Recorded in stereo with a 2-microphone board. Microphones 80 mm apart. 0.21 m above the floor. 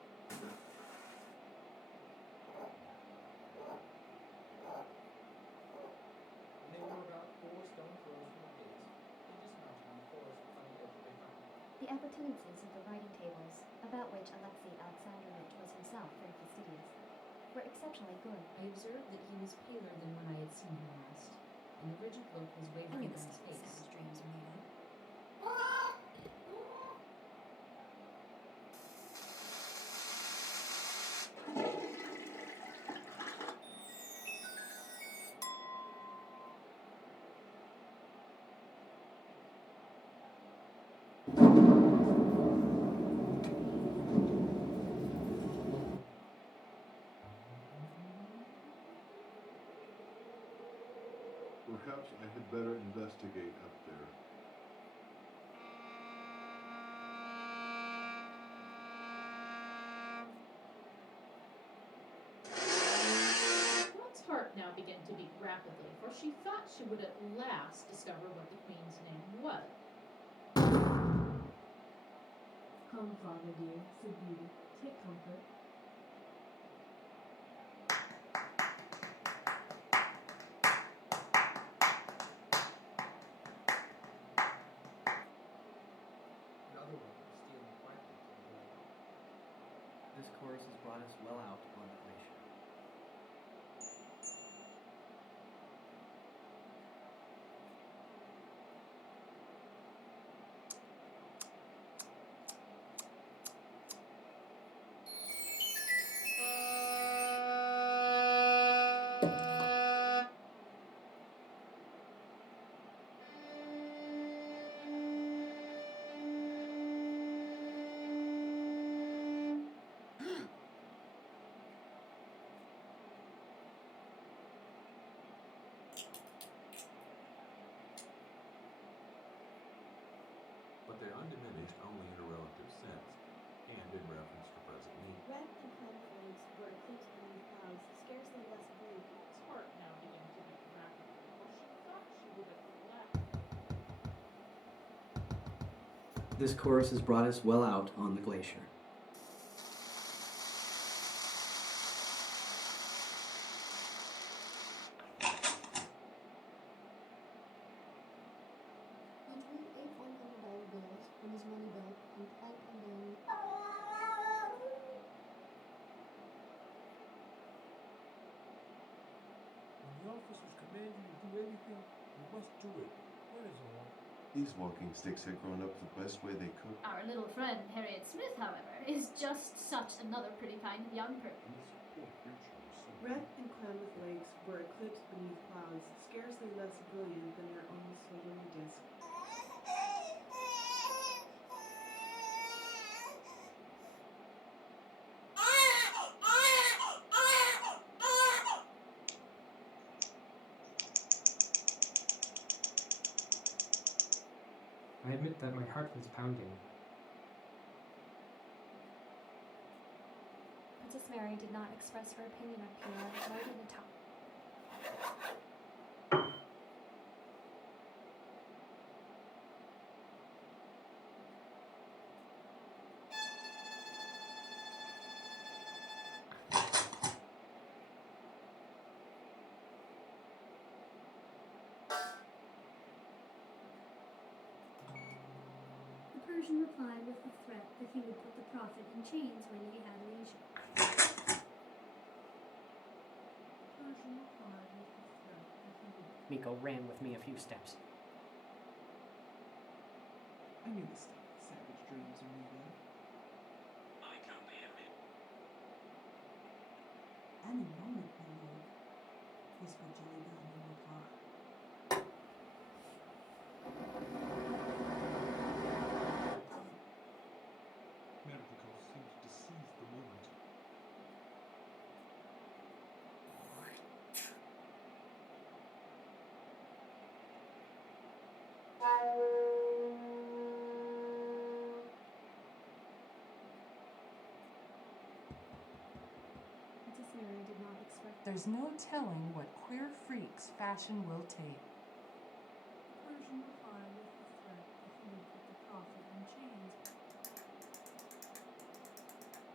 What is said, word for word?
And they were about four stone throws from the gates. They dismounted on the forest on the edge of the fountain. The appurtenances of the writing tables, about which Alexei Alexandrovitch was himself very fastidious, were exceptionally good. I observed that he was paler than when I had seen him last, and the rigid look was wavering on his face. Savage dreams are made of. Perhaps I had better investigate up there. Dawn's heart now began to beat rapidly, for she thought she would at last discover what the Queen's name was. Come, Father dear, said Beauty, take comfort. This chorus has brought us well out on the glacier. But they're undiminished only in a relative sense, and in reference to present need. Red and pale folds were eclipsed beneath clouds, scarcely less blue. Its heart now began to beat rapidly, for she thought she would have left. This chorus has brought us well out on the glacier. The officers command you to do anything, you must do it. That is all. These walking sticks had grown up the best way they could. Our little friend, Harriet Smith, however, is just such another pretty kind of young person. Red and Klamath lakes were eclipsed beneath clouds, scarcely less brilliant than their own silvery disk. I admit that my heart was pounding. Princess Mary did not express her opinion of Pierre, nor did the top. The Persian replied with the threat that he would put the prophet in chains when he had leisure. The Persian replied with the threat that he would... Miko ran with me a few steps. I knew the stuff that savage dreams are made of. I can't be a man. Any moment, my lord, whispered Jaliban in reply. Miracles seemed to seize the moment. Princess Mary did not expect. There's no telling what queer freaks fashion will take. The Persian replied with the threat that he would put the prophet in chains.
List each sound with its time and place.
0.3 s a splash: 35° left (ahead or behind), 2.5 m
2.5 s a squeak: 60° left (ahead or behind), 5 m
6.6 s a man speaking: 45° left (ahead or behind), 5 m
11.8 s a woman speaking: 15° left (ahead or behind), 1.0 m
18.6 s a woman speaking: 55° left (ahead or behind), 3 m
22.9 s a woman speaking: centre (ahead or behind), 1.8 m
25.4 s a cat meowing: 70° right (ahead or behind), 1.1 m
28.7 s keys jangling: 45° left (ahead or behind), 1.7 m
31.4 s a toilet flushing: 35° left (ahead or behind), 1.2 m
33.6 s a chime: 45° left (ahead or behind), 5 m
35.4 s a clink: 45° left (ahead or behind), 1.6 m
41.3 s a door slam: 55° left (ahead or behind), 3 m
47.2 s a whoosh: 30° left (ahead or behind), 3 m
51.7 s a man speaking: 10° right (ahead or behind), 2.5 m
55.5 s a violin: 5° right (ahead or behind), 0.6 m
62.4 s a blender: 50° left (ahead or behind), 3 m
63.9 s a woman speaking: 55° left (ahead or behind), 3.5 m
70.6 s an explosion: 60° left (ahead or behind), 0.8 m
72.9 s a woman speaking: 15° left (ahead or behind), 2.5 m
77.9 s a clap: 40° left (ahead or behind), 0.9 m
86.7 s a man speaking: 55° left (ahead or behind), 3 m
90.1 s a man speaking: 20° left (ahead or behind), 1.1 m
93.8 s a bell: 40° left (ahead or behind), 2.5 m
100.7 s ticking: 25° right (ahead or behind), 0.6 m
105.1 s a chime: 60° left (ahead or behind), 4 m
106.4 s a violin: 70° left (ahead or behind), 1.2 m
109.2 s dripping: 80° left, 0.7 m
113.2 s a violin: 50° left (ahead or behind), 4.5 m
120.2 s a gasp: 10° left (ahead or behind), 0.6 m
125.9 s a crack: 55° left (ahead or behind), 4 m
130.9 s a man speaking: 55° left (ahead or behind), 1.8 m
135.2 s a woman speaking: 50° left (ahead or behind), 5 m
139.1 s a woman speaking: 55° left (ahead or behind), 4.5 m
143.1 s tapping: 55° right (ahead or behind), 1.0 m
146.4 s a man speaking: 5° left (ahead or behind), 1.6 m
149.1 s keys jangling: 55° left (ahead or behind), 1.0 m
155.0 s tearing paper: 5° left (ahead or behind), 2 m
159.3 s a woman speaking: 40° right (ahead or behind), 1.6 m
163.3 s a scream: 60° left (ahead or behind), 3 m
169.8 s a man speaking: 25° right (ahead or behind), 1.1 m
174.3 s a man speaking: 20° left (ahead or behind), 1.3 m
176.8 s a woman speaking: 15° right (ahead or behind), 2 m
181.4 s a man speaking: 40° left (ahead or behind), 5.5 m
183.0 s a woman speaking: 20° right (ahead or behind), 2 m
189.0 s a baby crying: 55° left (ahead or behind), 4 m
195.4 s a baby crying: 70° left (ahead or behind), 3 m
199.1 s scissors: 25° right (ahead or behind), 0.9 m
205.0 s a man speaking: 35° left (ahead or behind), 2 m
210.8 s a woman speaking: 15° right (ahead or behind), 1.0 m
212.8 s a zipper: 10° left (ahead or behind), 2.5 m
216.1 s a piano: 35° left (ahead or behind), 1.5 m
223.1 s a violin: 10° right (ahead or behind), 1.6 m
226.3 s tearing paper: 60° right (ahead or behind), 2 m
231.9 s a snare drum: 50° left (ahead or behind), 2 m
234.8 s a microwave: 20° left (ahead or behind), 2 m
236.1 s a woman speaking: 20° left (ahead or behind), 3 m
240.6 s tearing paper: 30° left (ahead or behind), 1.3 m
243.6 s a woman speaking: 60° left (ahead or behind), 3 m
246.3 s a man speaking: 5° right (ahead or behind), 1.3 m
250.6 s a woman speaking: 10° right (ahead or behind), 1.7 m
254.0 s whispering: centre (ahead or behind), 1.0 m
257.4 s a woman speaking: 35° left (ahead or behind), 2 m
261.9 s boiling: 50° left (ahead or behind), 5 m
266.4 s writing: 35° left (ahead or behind), 1.9 m
268.2 s a man speaking: 15° left (ahead or behind), 2.5 m
273.3 s throat clearing: 25° left (ahead or behind), 0.8 m
278.8 s a flute: 40° left (ahead or behind), 5.5 m
285.3 s tapping: 30° left (ahead or behind), 0.8 m
286.8 s a woman speaking: 10° right (ahead or behind), 1.8 m
288.2 s a woman speaking: 35° left (ahead or behind), 1.1 m
292.9 s a woman speaking: 30° left (ahead or behind), 1.9 m
296.9 s cutlery clinking: 45° left (ahead or behind), 2.5 m